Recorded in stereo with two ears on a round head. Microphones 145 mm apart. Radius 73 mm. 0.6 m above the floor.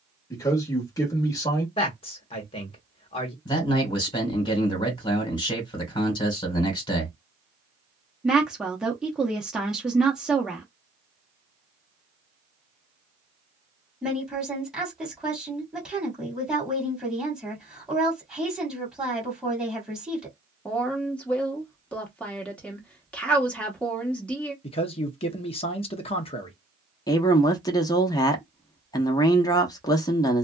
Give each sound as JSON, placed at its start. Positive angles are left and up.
{"t": 0.3, "sound": "a man speaking", "side_deg": 20, "distance_m": 1.1}
{"t": 1.8, "sound": "a man speaking", "side_deg": 35, "distance_m": 1.4}
{"t": 3.5, "sound": "a man speaking", "side_deg": 30, "distance_m": 1.8}
{"t": 8.2, "sound": "a woman speaking", "side_deg": -5, "distance_m": 0.8}
{"t": 14.0, "sound": "a woman speaking", "side_deg": -5, "distance_m": 1.5}
{"t": 20.6, "sound": "a woman speaking", "side_deg": 5, "distance_m": 1.3}
{"t": 24.6, "sound": "a man speaking", "side_deg": 35, "distance_m": 0.8}
{"t": 27.1, "sound": "a man speaking", "side_deg": 25, "distance_m": 0.6}